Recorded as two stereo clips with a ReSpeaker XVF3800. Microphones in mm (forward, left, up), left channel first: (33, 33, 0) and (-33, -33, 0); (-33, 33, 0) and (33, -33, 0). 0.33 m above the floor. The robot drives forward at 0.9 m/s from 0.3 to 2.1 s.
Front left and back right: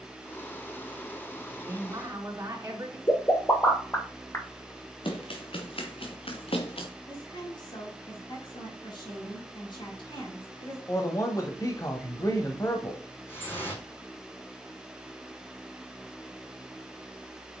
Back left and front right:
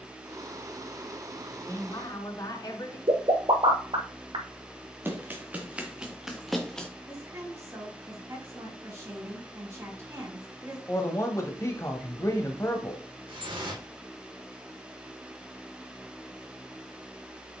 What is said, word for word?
Wow, that every This kind of soap has excellent for shaving and chapped hands. Or the one with the peacock in green and purple.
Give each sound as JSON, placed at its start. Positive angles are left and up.
{"t": 1.6, "sound": "a woman speaking", "azimuth_deg": 170, "distance_m": 3.0}
{"t": 3.1, "sound": "a pop", "azimuth_deg": -20, "distance_m": 1.5}
{"t": 5.0, "sound": "running footsteps", "azimuth_deg": 20, "distance_m": 2.0}
{"t": 7.1, "sound": "a woman speaking", "azimuth_deg": 15, "distance_m": 6.5}
{"t": 10.9, "sound": "a man speaking", "azimuth_deg": 90, "distance_m": 1.4}
{"t": 13.3, "sound": "dripping", "azimuth_deg": -20, "distance_m": 5.0}